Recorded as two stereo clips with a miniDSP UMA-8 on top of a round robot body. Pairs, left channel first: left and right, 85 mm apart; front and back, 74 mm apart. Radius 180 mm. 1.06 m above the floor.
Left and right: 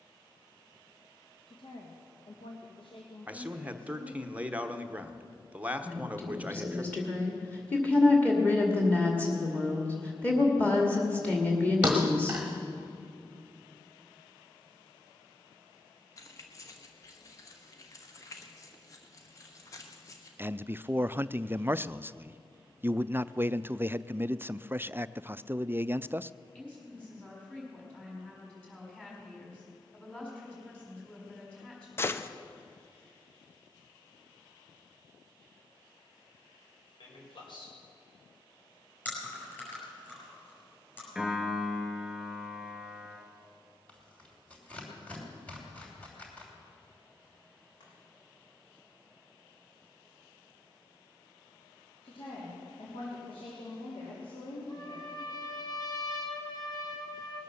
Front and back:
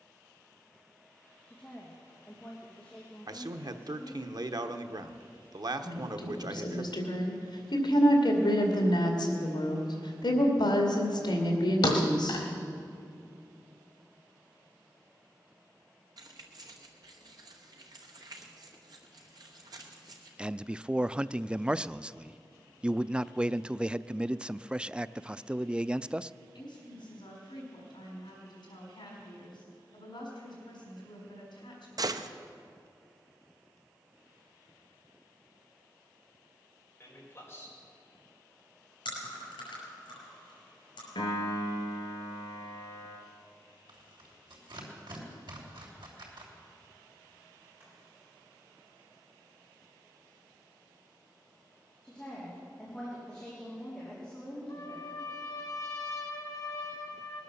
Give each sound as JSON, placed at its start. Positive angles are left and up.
{"t": 1.5, "sound": "a woman speaking", "azimuth_deg": 75, "distance_m": 1.6}
{"t": 3.3, "sound": "a man speaking", "azimuth_deg": -165, "distance_m": 1.1}
{"t": 5.8, "sound": "a woman speaking", "azimuth_deg": 15, "distance_m": 2.0}
{"t": 11.8, "sound": "a thud", "azimuth_deg": -10, "distance_m": 1.3}
{"t": 16.2, "sound": "keys jangling", "azimuth_deg": 145, "distance_m": 0.9}
{"t": 20.4, "sound": "a man speaking", "azimuth_deg": -120, "distance_m": 0.5}
{"t": 26.6, "sound": "a woman speaking", "azimuth_deg": 15, "distance_m": 4.5}
{"t": 32.0, "sound": "a gunshot", "azimuth_deg": 150, "distance_m": 0.8}
{"t": 37.0, "sound": "a man speaking", "azimuth_deg": 60, "distance_m": 4.5}
{"t": 39.0, "sound": "chewing", "azimuth_deg": 20, "distance_m": 5.0}
{"t": 41.1, "sound": "a piano", "azimuth_deg": 0, "distance_m": 2.5}
{"t": 43.9, "sound": "tearing paper", "azimuth_deg": 165, "distance_m": 3.0}
{"t": 47.8, "sound": "chopping", "azimuth_deg": 115, "distance_m": 7.0}
{"t": 52.0, "sound": "a woman speaking", "azimuth_deg": 80, "distance_m": 3.5}
{"t": 54.7, "sound": "a trumpet", "azimuth_deg": 45, "distance_m": 3.0}